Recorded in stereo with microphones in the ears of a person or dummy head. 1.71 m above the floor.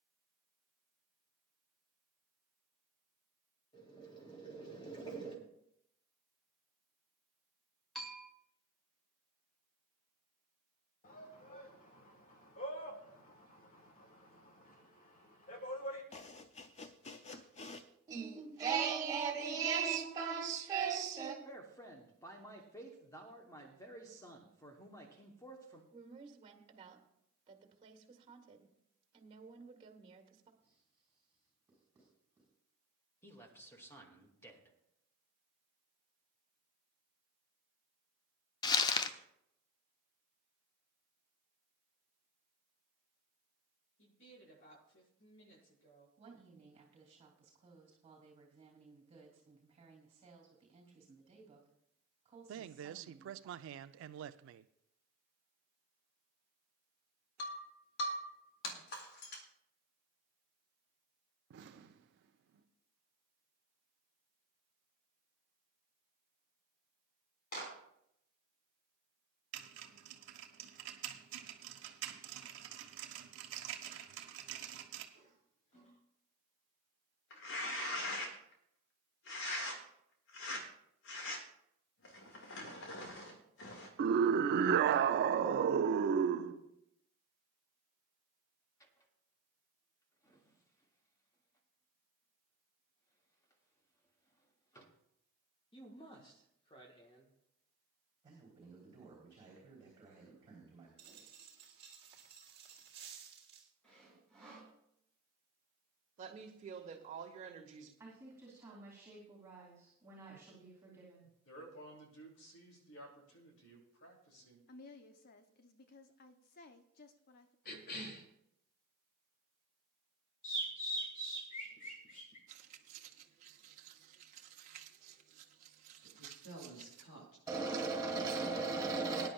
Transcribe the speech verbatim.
Friend, by my faith thou art my very son, for whom I came forth from... Rumors went about that the place was haunted, and no one would go near the spot. He left Sir Simon dead. He did it about fifteen minutes ago. One evening after the shop was closed, while they were examining the goods and comparing the sales with the entries in the daybook, Colson... Saying this, he pressed my hand and left me. You must, cried Anne. As opening of the door, which I had heard after I had returned to my place. Let me feel that all your energies... I think just how my shape will rise when I shall be forgiven. Thereupon the Duke seized the opportunity of practicing. Amelia says it is because I'd say just what I thought. The spell is caught.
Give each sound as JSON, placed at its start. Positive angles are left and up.
{"t": 3.7, "sound": "boiling", "side_deg": 30, "distance_m": 3.0}
{"t": 8.0, "sound": "a bell", "side_deg": 0, "distance_m": 1.5}
{"t": 11.0, "sound": "a shout", "side_deg": 40, "distance_m": 1.4}
{"t": 16.1, "sound": "chopping", "side_deg": 35, "distance_m": 0.5}
{"t": 18.1, "sound": "singing", "side_deg": -20, "distance_m": 2.0}
{"t": 21.4, "sound": "a man speaking", "side_deg": 15, "distance_m": 1.0}
{"t": 25.9, "sound": "a woman speaking", "side_deg": -30, "distance_m": 2.0}
{"t": 30.6, "sound": "writing", "side_deg": -15, "distance_m": 6.0}
{"t": 33.2, "sound": "a man speaking", "side_deg": 15, "distance_m": 2.0}
{"t": 38.6, "sound": "crumpling", "side_deg": 25, "distance_m": 0.6}
{"t": 44.0, "sound": "a woman speaking", "side_deg": 75, "distance_m": 5.5}
{"t": 46.2, "sound": "a woman speaking", "side_deg": -30, "distance_m": 3.0}
{"t": 52.5, "sound": "a man speaking", "side_deg": -70, "distance_m": 0.5}
{"t": 57.4, "sound": "breaking glass", "side_deg": 65, "distance_m": 2.0}
{"t": 61.5, "sound": "an explosion", "side_deg": -60, "distance_m": 0.8}
{"t": 67.5, "sound": "a clap", "side_deg": 50, "distance_m": 5.0}
{"t": 69.5, "sound": "typing on a keyboard", "side_deg": -65, "distance_m": 1.2}
{"t": 75.2, "sound": "a toilet flushing", "side_deg": 35, "distance_m": 6.0}
{"t": 77.3, "sound": "tearing paper", "side_deg": 70, "distance_m": 1.8}
{"t": 84.0, "sound": "a scream", "side_deg": -60, "distance_m": 0.9}
{"t": 88.8, "sound": "a drawer", "side_deg": 20, "distance_m": 1.8}
{"t": 95.7, "sound": "a man speaking", "side_deg": 30, "distance_m": 1.4}
{"t": 98.2, "sound": "a man speaking", "side_deg": -20, "distance_m": 3.5}
{"t": 101.0, "sound": "a dropped coin", "side_deg": -30, "distance_m": 1.8}
{"t": 103.8, "sound": "sawing", "side_deg": 5, "distance_m": 6.0}
{"t": 106.2, "sound": "a woman speaking", "side_deg": -40, "distance_m": 1.6}
{"t": 108.0, "sound": "a woman speaking", "side_deg": -15, "distance_m": 3.0}
{"t": 111.5, "sound": "a man speaking", "side_deg": 75, "distance_m": 3.0}
{"t": 114.7, "sound": "a woman speaking", "side_deg": 50, "distance_m": 0.8}
{"t": 117.7, "sound": "a cough", "side_deg": 60, "distance_m": 2.5}
{"t": 120.4, "sound": "a bird", "side_deg": 40, "distance_m": 1.8}
{"t": 122.5, "sound": "keys jangling", "side_deg": -45, "distance_m": 1.2}
{"t": 126.0, "sound": "a woman speaking", "side_deg": 85, "distance_m": 7.5}
{"t": 127.5, "sound": "a drill", "side_deg": -15, "distance_m": 3.5}